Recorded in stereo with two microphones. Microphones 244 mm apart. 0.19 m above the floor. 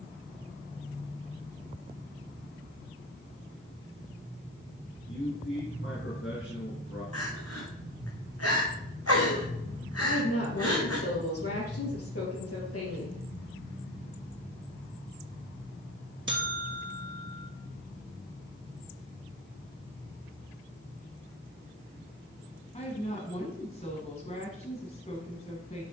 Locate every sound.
5.1 s a man speaking: 60° left (ahead or behind), 2.5 m
7.1 s crying: 80° left, 2.5 m
10.0 s a woman speaking: 75° left (ahead or behind), 4.5 m
16.3 s a buzzer: 55° right (ahead or behind), 1.1 m
22.7 s a woman speaking: 30° left (ahead or behind), 1.3 m